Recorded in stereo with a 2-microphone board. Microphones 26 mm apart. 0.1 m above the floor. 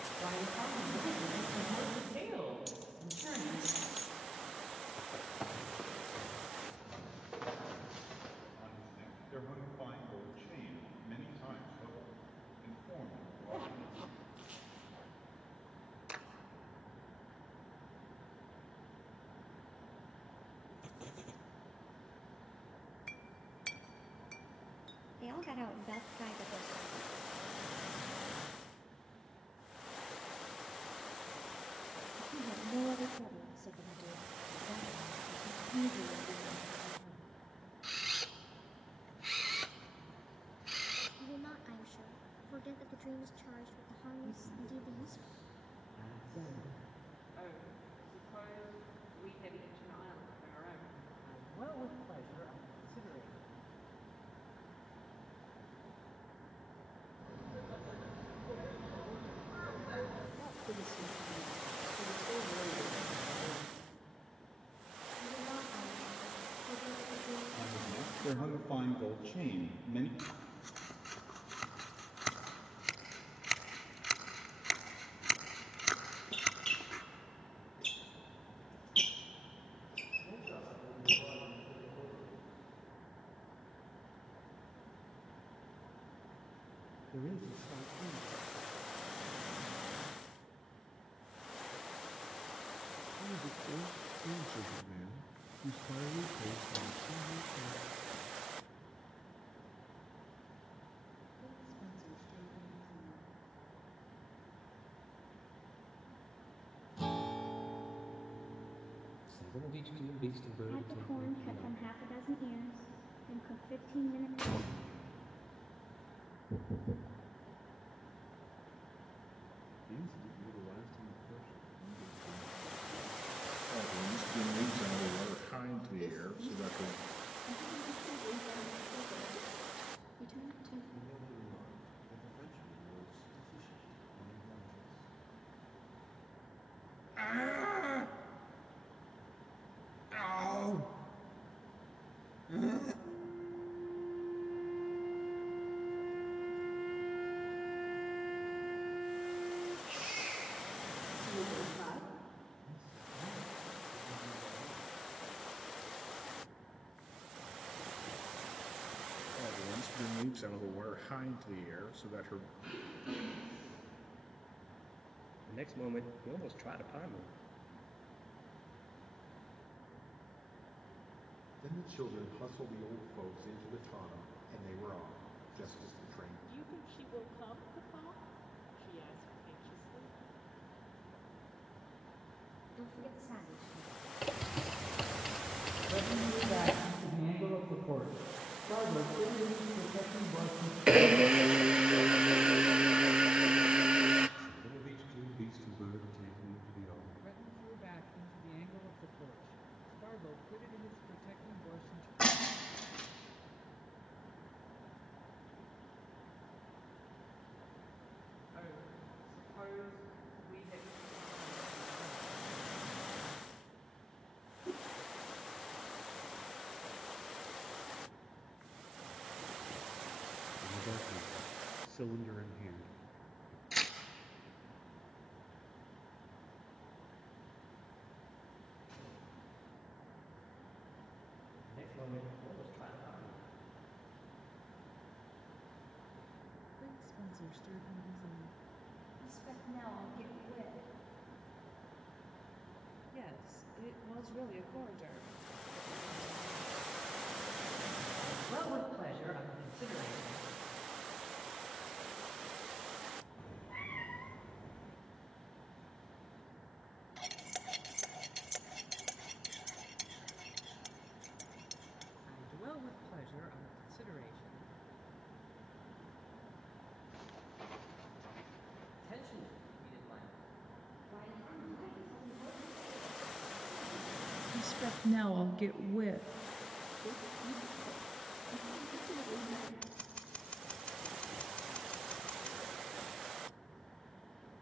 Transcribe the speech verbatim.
They all got out best guys at this time. He had no other trouble, said the dude. That was easy to do. You will not, I am sure, forget that the dream is charged with the harmless and devious. Oh, suppose we head into an island of our own. Well, with pleasure, I'm considering. There hung a fine gold chain. Many. There is a slight change. He was a close ancient man whose fiery face was silver color. Seven of each clean beast and bird. Had the corn cut from half a dozen ears and cooked fifteen minutes. These would be the lasting impression. Oh, well, just bring these underwater high into the air so that the... Return to... The Frenchman was deficient in intelligence. Ah! Ow! Bring leaves out of the water high into the air so that her... The next moment, he almost tried upon me. Then the children hustled the old folks into the tonneau, and they were off, just as the train... Do you think she will come, Papa? She asked anxiously. Don't forget the sandwich. Let me move back to the handle of the port. Starboard, send in protecting barking. One of each clean beast and bird taken into the arm. Threaten threw back into the angle of the porch. Starboard put it in its protecting barking. Oh, suppose we head into an island of our own. In the darkness, cylinder in hand. Next moment, what was trying to happen? Frank Spencer stirred uneasily. I expect now I'll get wet. Yes, it was really a corridor. Well, with pleasure, I'm considering. Well, with pleasure, on consideration. Attention, needed Mike. I expect now I'll get wet. This is what I haven't considered yet.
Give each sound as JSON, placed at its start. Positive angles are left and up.
{"t": 0.2, "sound": "a woman speaking", "side_deg": -55, "distance_m": 8.0}
{"t": 2.7, "sound": "a dropped coin", "side_deg": 0, "distance_m": 0.7}
{"t": 5.0, "sound": "running footsteps", "side_deg": -15, "distance_m": 2.5}
{"t": 8.5, "sound": "a man speaking", "side_deg": 10, "distance_m": 9.0}
{"t": 13.5, "sound": "a zipper", "side_deg": -55, "distance_m": 3.0}
{"t": 16.1, "sound": "a clap", "side_deg": -35, "distance_m": 1.1}
{"t": 20.8, "sound": "an explosion", "side_deg": -35, "distance_m": 1.1}
{"t": 23.1, "sound": "a clink", "side_deg": 25, "distance_m": 0.7}
{"t": 25.2, "sound": "a woman speaking", "side_deg": 15, "distance_m": 1.7}
{"t": 32.2, "sound": "a woman speaking", "side_deg": 15, "distance_m": 2.5}
{"t": 37.8, "sound": "a camera shutter", "side_deg": 0, "distance_m": 0.6}
{"t": 41.2, "sound": "a woman speaking", "side_deg": 15, "distance_m": 1.1}
{"t": 44.2, "sound": "a man speaking", "side_deg": 5, "distance_m": 6.5}
{"t": 47.4, "sound": "a woman speaking", "side_deg": 30, "distance_m": 8.0}
{"t": 51.2, "sound": "a man speaking", "side_deg": 65, "distance_m": 3.0}
{"t": 57.2, "sound": "laughter", "side_deg": -60, "distance_m": 4.5}
{"t": 60.4, "sound": "a woman speaking", "side_deg": 70, "distance_m": 4.0}
{"t": 65.2, "sound": "a woman speaking", "side_deg": -15, "distance_m": 8.0}
{"t": 67.5, "sound": "a man speaking", "side_deg": 45, "distance_m": 2.5}
{"t": 70.2, "sound": "scissors", "side_deg": 5, "distance_m": 1.6}
{"t": 76.3, "sound": "a squeak", "side_deg": 40, "distance_m": 1.1}
{"t": 80.2, "sound": "a man speaking", "side_deg": -5, "distance_m": 7.0}
{"t": 87.1, "sound": "a man speaking", "side_deg": 45, "distance_m": 2.5}
{"t": 93.2, "sound": "a man speaking", "side_deg": 20, "distance_m": 1.1}
{"t": 96.8, "sound": "a snare drum", "side_deg": 60, "distance_m": 1.9}
{"t": 101.4, "sound": "a woman speaking", "side_deg": 20, "distance_m": 5.0}
{"t": 107.0, "sound": "a guitar", "side_deg": 0, "distance_m": 0.8}
{"t": 109.3, "sound": "a man speaking", "side_deg": 40, "distance_m": 3.0}
{"t": 110.7, "sound": "a woman speaking", "side_deg": 45, "distance_m": 1.9}
{"t": 114.4, "sound": "a gunshot", "side_deg": 25, "distance_m": 3.0}
{"t": 116.5, "sound": "knocking", "side_deg": 30, "distance_m": 0.9}
{"t": 119.9, "sound": "a man speaking", "side_deg": 45, "distance_m": 2.0}
{"t": 123.7, "sound": "a man speaking", "side_deg": -30, "distance_m": 1.7}
{"t": 126.0, "sound": "a woman speaking", "side_deg": -40, "distance_m": 4.0}
{"t": 130.9, "sound": "a man speaking", "side_deg": 10, "distance_m": 6.0}
{"t": 137.2, "sound": "a shout", "side_deg": 20, "distance_m": 1.3}
{"t": 143.0, "sound": "a flute", "side_deg": -20, "distance_m": 0.8}
{"t": 149.9, "sound": "a baby crying", "side_deg": -25, "distance_m": 7.0}
{"t": 151.2, "sound": "a woman speaking", "side_deg": 35, "distance_m": 7.0}
{"t": 152.7, "sound": "a man speaking", "side_deg": -50, "distance_m": 6.0}
{"t": 159.4, "sound": "a man speaking", "side_deg": -10, "distance_m": 1.3}
{"t": 162.6, "sound": "throat clearing", "side_deg": -30, "distance_m": 7.5}
{"t": 165.4, "sound": "a man speaking", "side_deg": -20, "distance_m": 1.3}
{"t": 171.6, "sound": "a man speaking", "side_deg": -60, "distance_m": 3.5}
{"t": 176.5, "sound": "a woman speaking", "side_deg": 55, "distance_m": 3.0}
{"t": 182.8, "sound": "a woman speaking", "side_deg": 0, "distance_m": 6.5}
{"t": 184.2, "sound": "a bird", "side_deg": -10, "distance_m": 0.7}
{"t": 185.9, "sound": "a man speaking", "side_deg": -40, "distance_m": 5.0}
{"t": 190.9, "sound": "a blender", "side_deg": -35, "distance_m": 0.6}
{"t": 194.4, "sound": "a man speaking", "side_deg": 5, "distance_m": 5.0}
{"t": 197.2, "sound": "a man speaking", "side_deg": 35, "distance_m": 1.6}
{"t": 202.2, "sound": "breaking glass", "side_deg": 35, "distance_m": 2.5}
{"t": 208.5, "sound": "a woman speaking", "side_deg": -35, "distance_m": 6.0}
{"t": 214.7, "sound": "a whoosh", "side_deg": 40, "distance_m": 1.0}
{"t": 220.6, "sound": "a man speaking", "side_deg": 25, "distance_m": 1.4}
{"t": 223.7, "sound": "tearing paper", "side_deg": 15, "distance_m": 1.2}
{"t": 228.9, "sound": "a gunshot", "side_deg": 15, "distance_m": 8.5}
{"t": 231.7, "sound": "a man speaking", "side_deg": 5, "distance_m": 8.5}
{"t": 236.8, "sound": "a woman speaking", "side_deg": -20, "distance_m": 1.1}
{"t": 239.2, "sound": "a woman speaking", "side_deg": 20, "distance_m": 6.5}
{"t": 243.1, "sound": "a woman speaking", "side_deg": -20, "distance_m": 2.5}
{"t": 248.2, "sound": "a man speaking", "side_deg": -20, "distance_m": 9.0}
{"t": 253.4, "sound": "a cat meowing", "side_deg": 85, "distance_m": 0.6}
{"t": 257.2, "sound": "cutlery clinking", "side_deg": -10, "distance_m": 0.8}
{"t": 262.3, "sound": "a man speaking", "side_deg": 25, "distance_m": 1.2}
{"t": 267.1, "sound": "footsteps", "side_deg": -10, "distance_m": 1.1}
{"t": 269.0, "sound": "a man speaking", "side_deg": -5, "distance_m": 6.5}
{"t": 271.1, "sound": "a woman speaking", "side_deg": -55, "distance_m": 8.5}
{"t": 274.5, "sound": "a woman speaking", "side_deg": -10, "distance_m": 1.1}
{"t": 277.0, "sound": "a woman speaking", "side_deg": 50, "distance_m": 4.0}
{"t": 279.8, "sound": "scissors", "side_deg": 65, "distance_m": 3.5}